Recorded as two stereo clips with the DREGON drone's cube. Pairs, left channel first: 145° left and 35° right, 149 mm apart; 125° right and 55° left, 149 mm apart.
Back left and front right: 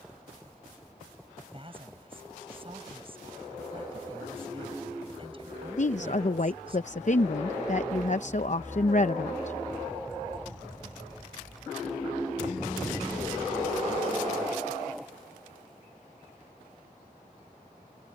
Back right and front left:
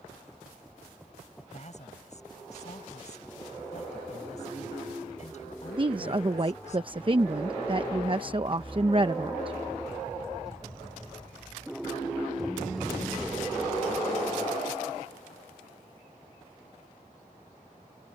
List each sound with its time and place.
1.4 s a woman speaking: 85° right
5.8 s a woman speaking: 110° left